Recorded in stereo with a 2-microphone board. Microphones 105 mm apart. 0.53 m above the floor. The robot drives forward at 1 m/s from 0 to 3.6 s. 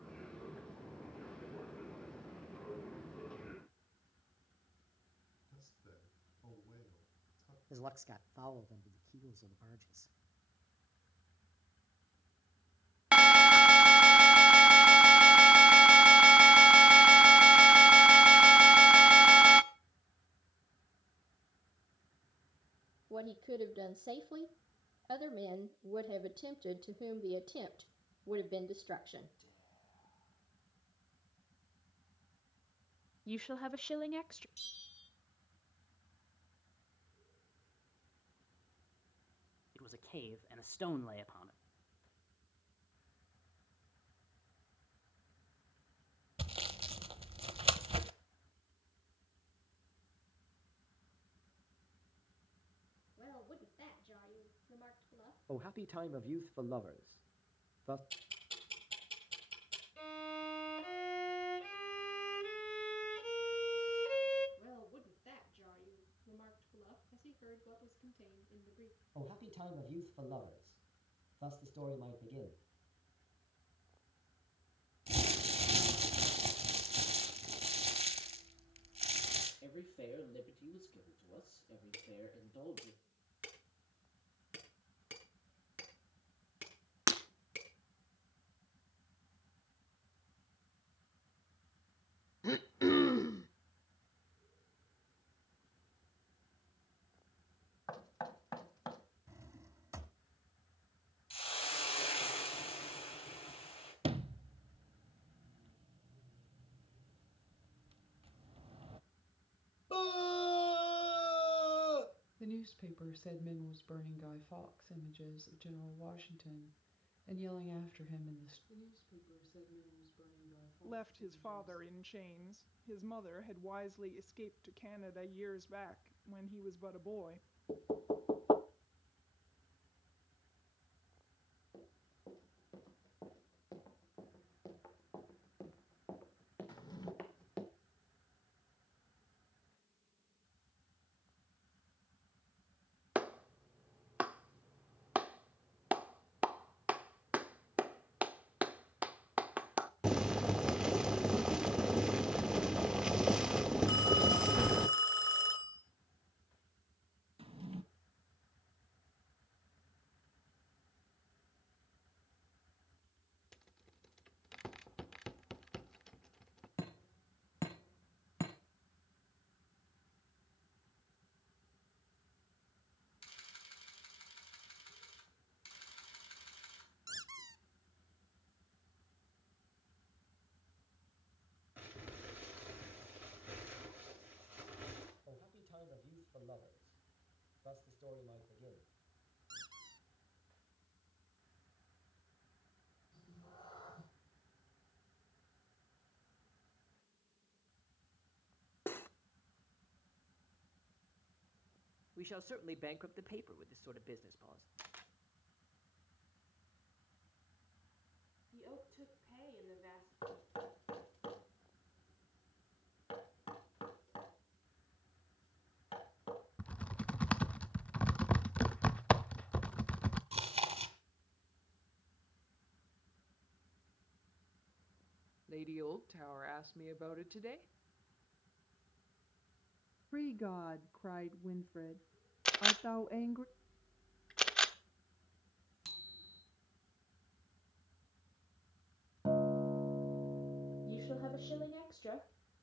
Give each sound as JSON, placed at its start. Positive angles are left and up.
{"t": 5.5, "sound": "a man speaking", "side_deg": 40, "distance_m": 6.5}
{"t": 7.7, "sound": "a man speaking", "side_deg": -25, "distance_m": 0.9}
{"t": 13.1, "sound": "an alarm", "side_deg": -10, "distance_m": 0.6}
{"t": 23.1, "sound": "a woman speaking", "side_deg": -45, "distance_m": 1.2}
{"t": 29.4, "sound": "whispering", "side_deg": 50, "distance_m": 4.0}
{"t": 33.3, "sound": "a woman speaking", "side_deg": 10, "distance_m": 0.9}
{"t": 34.6, "sound": "a bell", "side_deg": 90, "distance_m": 7.0}
{"t": 39.8, "sound": "a man speaking", "side_deg": 20, "distance_m": 0.7}
{"t": 46.4, "sound": "sawing", "side_deg": -65, "distance_m": 1.0}
{"t": 53.2, "sound": "a woman speaking", "side_deg": 50, "distance_m": 7.0}
{"t": 55.5, "sound": "a man speaking", "side_deg": -15, "distance_m": 0.9}
{"t": 58.1, "sound": "ticking", "side_deg": -55, "distance_m": 7.0}
{"t": 60.0, "sound": "a violin", "side_deg": 15, "distance_m": 2.5}
{"t": 64.6, "sound": "a woman speaking", "side_deg": 80, "distance_m": 6.5}
{"t": 69.2, "sound": "a man speaking", "side_deg": -70, "distance_m": 4.0}
{"t": 75.1, "sound": "crumpling", "side_deg": -70, "distance_m": 2.5}
{"t": 79.6, "sound": "a man speaking", "side_deg": 55, "distance_m": 8.5}
{"t": 81.9, "sound": "hammering", "side_deg": -15, "distance_m": 7.5}
{"t": 87.1, "sound": "breaking glass", "side_deg": -30, "distance_m": 1.7}
{"t": 92.4, "sound": "throat clearing", "side_deg": 30, "distance_m": 1.0}
{"t": 97.9, "sound": "knocking", "side_deg": 40, "distance_m": 2.5}
{"t": 99.3, "sound": "a drawer", "side_deg": -25, "distance_m": 1.4}
{"t": 101.3, "sound": "a hiss", "side_deg": 65, "distance_m": 4.5}
{"t": 104.0, "sound": "a sliding door", "side_deg": -65, "distance_m": 0.7}
{"t": 109.9, "sound": "a scream", "side_deg": 60, "distance_m": 2.0}
{"t": 112.4, "sound": "a woman speaking", "side_deg": 10, "distance_m": 3.0}
{"t": 118.7, "sound": "a woman speaking", "side_deg": 45, "distance_m": 7.5}
{"t": 120.8, "sound": "a woman speaking", "side_deg": 0, "distance_m": 0.7}
{"t": 127.7, "sound": "knocking", "side_deg": 55, "distance_m": 0.6}
{"t": 131.7, "sound": "running footsteps", "side_deg": 40, "distance_m": 4.5}
{"t": 136.7, "sound": "a drawer", "side_deg": 40, "distance_m": 0.9}
{"t": 143.2, "sound": "a clap", "side_deg": -15, "distance_m": 0.7}
{"t": 150.0, "sound": "boiling", "side_deg": -5, "distance_m": 1.2}
{"t": 153.9, "sound": "a phone ringing", "side_deg": 35, "distance_m": 6.0}
{"t": 157.4, "sound": "a drawer", "side_deg": -65, "distance_m": 1.3}
{"t": 163.5, "sound": "a rattle", "side_deg": 5, "distance_m": 0.8}
{"t": 166.8, "sound": "hammering", "side_deg": 25, "distance_m": 4.0}
{"t": 173.2, "sound": "a camera shutter", "side_deg": 60, "distance_m": 6.0}
{"t": 177.1, "sound": "a squeak", "side_deg": -35, "distance_m": 0.7}
{"t": 181.8, "sound": "crumpling", "side_deg": -15, "distance_m": 8.0}
{"t": 185.3, "sound": "a man speaking", "side_deg": -65, "distance_m": 3.5}
{"t": 189.5, "sound": "a squeak", "side_deg": -45, "distance_m": 0.5}
{"t": 193.1, "sound": "a cat meowing", "side_deg": 50, "distance_m": 4.0}
{"t": 198.9, "sound": "cutlery clinking", "side_deg": 20, "distance_m": 0.6}
{"t": 202.2, "sound": "a man speaking", "side_deg": -20, "distance_m": 1.1}
{"t": 204.8, "sound": "a camera shutter", "side_deg": -20, "distance_m": 1.2}
{"t": 208.5, "sound": "a woman speaking", "side_deg": -15, "distance_m": 8.5}
{"t": 210.2, "sound": "knocking", "side_deg": 65, "distance_m": 5.0}
{"t": 216.6, "sound": "typing on a keyboard", "side_deg": 15, "distance_m": 0.6}
{"t": 220.3, "sound": "chewing", "side_deg": -75, "distance_m": 1.9}
{"t": 225.5, "sound": "a woman speaking", "side_deg": -15, "distance_m": 1.0}
{"t": 230.1, "sound": "a woman speaking", "side_deg": 15, "distance_m": 0.8}
{"t": 232.4, "sound": "a camera shutter", "side_deg": 5, "distance_m": 0.9}
{"t": 235.8, "sound": "a bicycle bell", "side_deg": 0, "distance_m": 5.0}
{"t": 239.2, "sound": "a guitar", "side_deg": -45, "distance_m": 1.5}
{"t": 240.9, "sound": "a woman speaking", "side_deg": 40, "distance_m": 2.5}